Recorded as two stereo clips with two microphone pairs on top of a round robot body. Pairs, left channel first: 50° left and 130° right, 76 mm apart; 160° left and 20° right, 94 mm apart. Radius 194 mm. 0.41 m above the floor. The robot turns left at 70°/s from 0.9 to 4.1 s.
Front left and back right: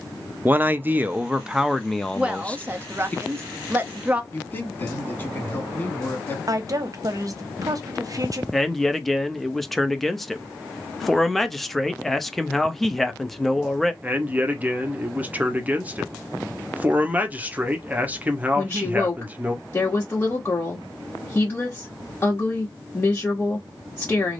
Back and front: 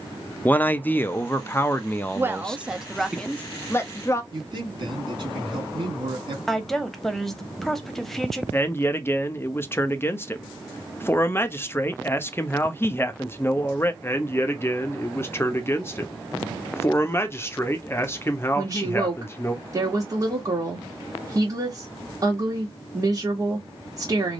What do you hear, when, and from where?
0.5 s a man speaking: 160° right, 0.8 m; by 3.1 s 45° left, 0.8 m
2.1 s a woman speaking: 55° right, 0.8 m; by 4.2 s 170° left, 0.8 m
4.3 s a man speaking: 5° right, 2 m
6.5 s a woman speaking: 115° right, 1.2 m
8.5 s a man speaking: 130° left, 0.8 m
14.0 s a man speaking: straight behind, 1.1 m
18.6 s a woman speaking: 10° left, 1.7 m